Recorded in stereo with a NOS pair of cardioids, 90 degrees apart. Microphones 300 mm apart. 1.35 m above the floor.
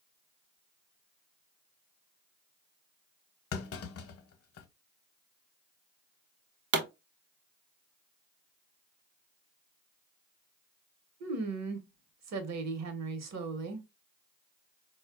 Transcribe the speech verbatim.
"Hmm," said Lady Henry slowly.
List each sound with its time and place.
3.5 s a clunk: 50° left, 0.8 m
6.7 s a pop: 55° right, 1.2 m
11.2 s a woman speaking: 60° right, 1.1 m